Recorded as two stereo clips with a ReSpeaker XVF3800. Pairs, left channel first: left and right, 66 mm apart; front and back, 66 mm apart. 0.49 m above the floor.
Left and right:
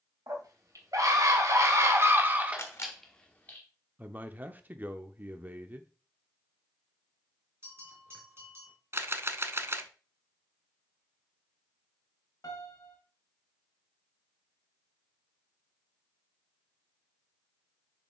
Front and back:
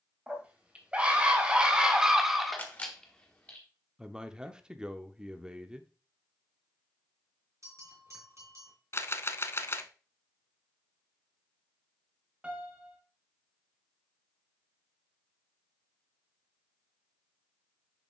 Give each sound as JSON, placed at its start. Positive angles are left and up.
{"t": 0.3, "sound": "a scream", "azimuth_deg": -110, "distance_m": 3.0}
{"t": 2.6, "sound": "a camera shutter", "azimuth_deg": 55, "distance_m": 1.2}
{"t": 4.0, "sound": "a man speaking", "azimuth_deg": -115, "distance_m": 0.7}
{"t": 7.6, "sound": "a bell", "azimuth_deg": -140, "distance_m": 3.0}
{"t": 8.9, "sound": "a camera shutter", "azimuth_deg": -45, "distance_m": 0.7}
{"t": 12.4, "sound": "a piano", "azimuth_deg": 110, "distance_m": 2.0}